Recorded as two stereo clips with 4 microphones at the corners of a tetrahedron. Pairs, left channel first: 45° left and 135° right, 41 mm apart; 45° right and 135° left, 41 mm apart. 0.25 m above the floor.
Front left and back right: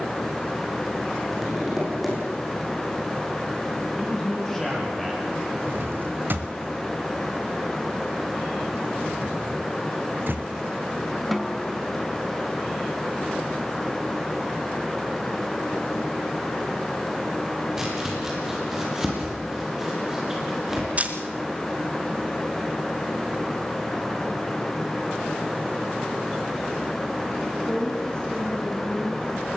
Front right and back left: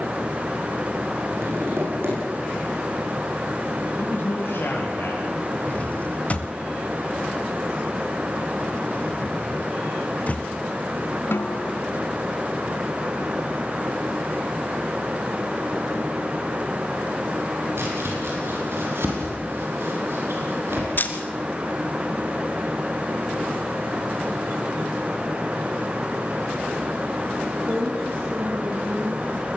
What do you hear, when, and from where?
1.3 s tapping: 140° left, 10 m
4.0 s a man speaking: 35° right, 5.5 m
5.7 s a drawer: 100° right, 1.8 m
11.3 s a snare drum: 45° right, 0.8 m
17.8 s chopping: 145° left, 8 m
21.0 s a camera shutter: 80° right, 2.5 m
27.7 s a woman speaking: 110° left, 3.5 m